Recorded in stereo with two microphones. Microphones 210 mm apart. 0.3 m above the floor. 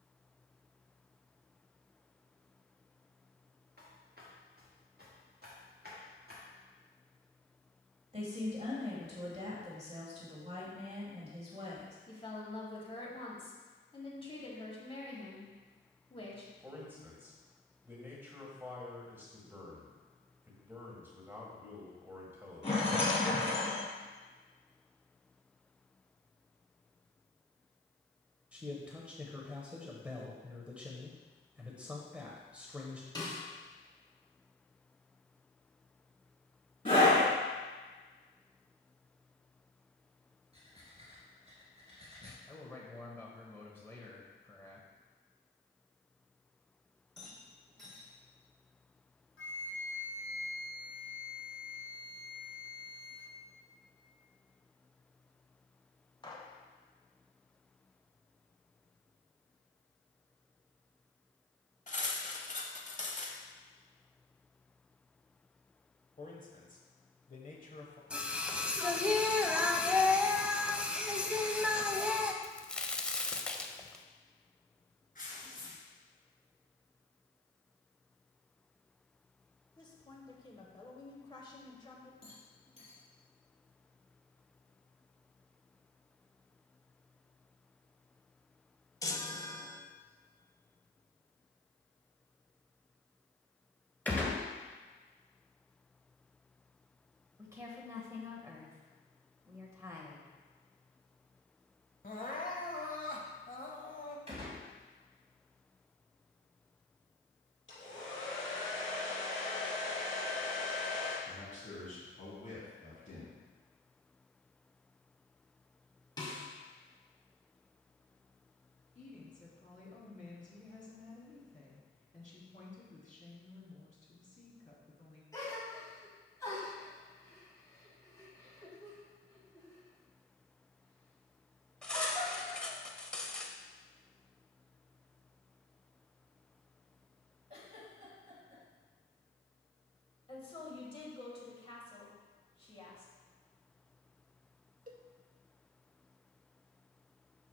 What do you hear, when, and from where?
3.8 s footsteps: 50° right (ahead or behind), 2.5 m; by 6.4 s 45° right (ahead or behind), 4 m
8.1 s a woman speaking: 30° right (ahead or behind), 1.7 m
12.1 s a woman speaking: 25° left (ahead or behind), 1.7 m
16.6 s a man speaking: 10° right (ahead or behind), 1.7 m
22.6 s a rattle: 30° left (ahead or behind), 2.5 m
28.5 s a man speaking: 5° right (ahead or behind), 1.0 m
33.1 s a snare drum: 20° left (ahead or behind), 2.0 m
36.9 s a scream: 35° left (ahead or behind), 3.5 m
40.5 s breathing: 30° right (ahead or behind), 2 m
42.5 s a man speaking: 10° left (ahead or behind), 1.0 m
47.2 s a rattle: centre (ahead or behind), 3.5 m
49.4 s a flute: 75° left (ahead or behind), 1.1 m
56.2 s a gunshot: 25° left (ahead or behind), 1.0 m
61.9 s cutlery clinking: 35° left (ahead or behind), 0.9 m
66.2 s a man speaking: 40° left (ahead or behind), 1.1 m
68.1 s singing: 5° right (ahead or behind), 0.5 m
72.4 s a crack: 5° left (ahead or behind), 0.5 m
75.2 s tearing paper: 40° left (ahead or behind), 2 m
79.8 s a woman speaking: 20° left (ahead or behind), 0.9 m
82.2 s a rattle: 30° left (ahead or behind), 2.5 m
89.0 s a chime: 15° left (ahead or behind), 0.5 m
94.0 s a gunshot: 10° left (ahead or behind), 1.3 m
97.4 s a woman speaking: 15° right (ahead or behind), 1.2 m
102.0 s crying: 40° left (ahead or behind), 0.9 m
104.3 s a gunshot: 30° right (ahead or behind), 2.5 m
107.7 s a hair dryer: 35° left (ahead or behind), 3 m
111.3 s a man speaking: 40° left (ahead or behind), 2.5 m
116.2 s a snare drum: 20° left (ahead or behind), 1.7 m
119.0 s a woman speaking: 40° left (ahead or behind), 2 m
125.3 s a gasp: 15° left (ahead or behind), 1.9 m
131.8 s cutlery clinking: 5° left (ahead or behind), 0.7 m
137.5 s a giggle: 35° right (ahead or behind), 2 m
140.3 s a woman speaking: 25° left (ahead or behind), 1.6 m
144.9 s a cowbell: 40° right (ahead or behind), 0.6 m